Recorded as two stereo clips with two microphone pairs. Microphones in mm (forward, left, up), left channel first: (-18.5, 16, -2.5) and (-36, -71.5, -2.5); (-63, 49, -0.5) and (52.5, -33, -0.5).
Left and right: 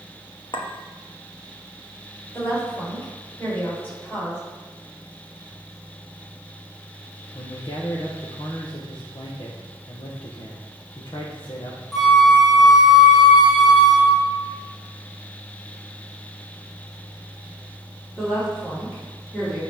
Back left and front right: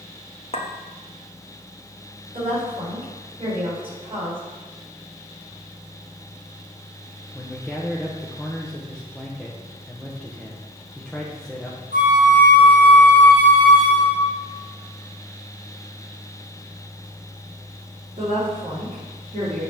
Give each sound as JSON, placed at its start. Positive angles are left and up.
{"t": 0.5, "sound": "a clink", "azimuth_deg": 105, "distance_m": 1.1}
{"t": 2.3, "sound": "a woman speaking", "azimuth_deg": 15, "distance_m": 4.0}
{"t": 7.3, "sound": "a man speaking", "azimuth_deg": 60, "distance_m": 1.0}
{"t": 11.9, "sound": "a flute", "azimuth_deg": -15, "distance_m": 1.7}
{"t": 18.2, "sound": "a woman speaking", "azimuth_deg": 5, "distance_m": 3.0}